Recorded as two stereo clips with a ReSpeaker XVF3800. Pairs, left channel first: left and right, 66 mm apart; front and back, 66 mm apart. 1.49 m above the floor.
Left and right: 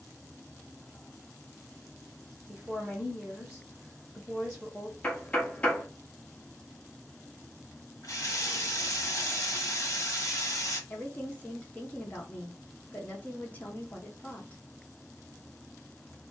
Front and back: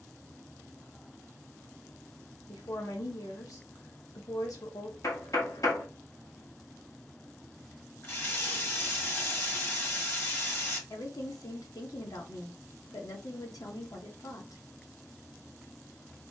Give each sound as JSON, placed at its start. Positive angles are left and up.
{"t": 2.5, "sound": "a woman speaking", "azimuth_deg": 0, "distance_m": 1.1}
{"t": 5.0, "sound": "knocking", "azimuth_deg": 20, "distance_m": 1.4}
{"t": 8.0, "sound": "a running tap", "azimuth_deg": 55, "distance_m": 1.4}
{"t": 10.9, "sound": "a woman speaking", "azimuth_deg": 25, "distance_m": 1.5}